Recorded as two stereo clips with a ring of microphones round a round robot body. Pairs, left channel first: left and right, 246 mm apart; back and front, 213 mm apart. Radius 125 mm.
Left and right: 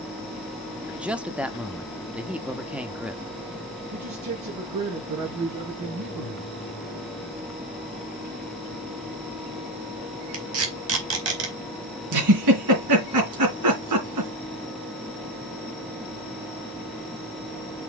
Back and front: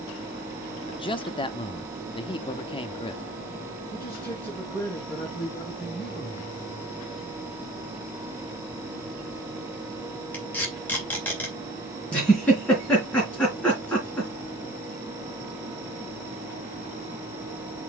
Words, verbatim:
Just at that moment, the heat overcame Grip. It just takes a bit, but I believe everything you believe.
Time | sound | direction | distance
0.9 | a man speaking | 170° right | 0.9 m
3.9 | a man speaking | 100° right | 3 m
10.3 | tape being pulled | 100° right | 2.5 m
12.1 | a giggle | 95° right | 3.5 m